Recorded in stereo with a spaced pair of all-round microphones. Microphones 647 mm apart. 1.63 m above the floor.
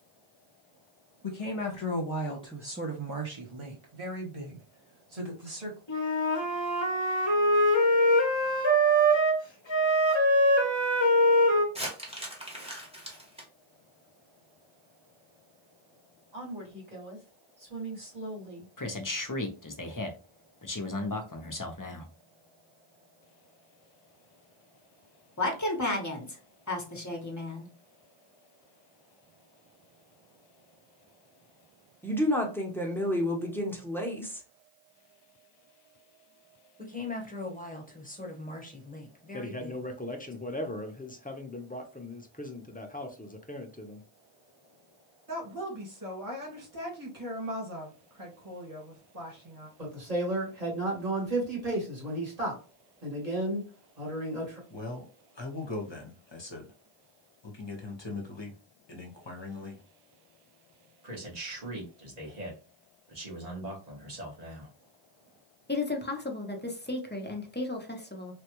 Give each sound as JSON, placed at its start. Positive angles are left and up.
{"t": 1.2, "sound": "a woman speaking", "side_deg": 65, "distance_m": 0.9}
{"t": 5.9, "sound": "a flute", "side_deg": 45, "distance_m": 0.8}
{"t": 11.8, "sound": "crumpling", "side_deg": -10, "distance_m": 1.1}
{"t": 16.3, "sound": "a woman speaking", "side_deg": -85, "distance_m": 2.0}
{"t": 18.8, "sound": "a man speaking", "side_deg": 30, "distance_m": 0.6}
{"t": 25.4, "sound": "a woman speaking", "side_deg": 25, "distance_m": 0.9}
{"t": 32.0, "sound": "a woman speaking", "side_deg": 5, "distance_m": 0.8}
{"t": 36.8, "sound": "a woman speaking", "side_deg": 15, "distance_m": 1.0}
{"t": 39.3, "sound": "a man speaking", "side_deg": 15, "distance_m": 0.5}
{"t": 45.3, "sound": "a woman speaking", "side_deg": -60, "distance_m": 2.0}
{"t": 49.8, "sound": "a man speaking", "side_deg": -75, "distance_m": 2.0}
{"t": 54.7, "sound": "a man speaking", "side_deg": 45, "distance_m": 0.9}
{"t": 61.0, "sound": "a man speaking", "side_deg": -85, "distance_m": 1.6}
{"t": 65.7, "sound": "a woman speaking", "side_deg": 15, "distance_m": 0.7}